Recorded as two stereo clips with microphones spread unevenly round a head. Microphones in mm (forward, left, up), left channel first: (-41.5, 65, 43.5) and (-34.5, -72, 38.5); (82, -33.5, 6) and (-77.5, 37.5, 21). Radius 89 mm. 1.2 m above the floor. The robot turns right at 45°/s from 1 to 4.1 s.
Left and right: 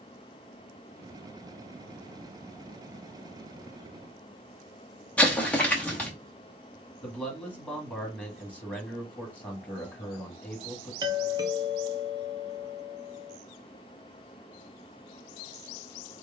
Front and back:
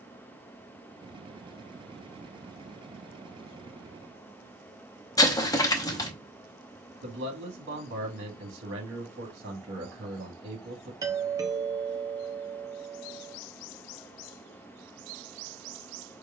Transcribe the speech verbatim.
The bloodless bombardment and surrender of Fort Sumter occurred on April twenty-second.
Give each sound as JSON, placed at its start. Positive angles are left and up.
{"t": 5.2, "sound": "an explosion", "azimuth_deg": 30, "distance_m": 0.6}
{"t": 7.0, "sound": "a man speaking", "azimuth_deg": 175, "distance_m": 2.0}
{"t": 11.0, "sound": "a doorbell", "azimuth_deg": -135, "distance_m": 0.8}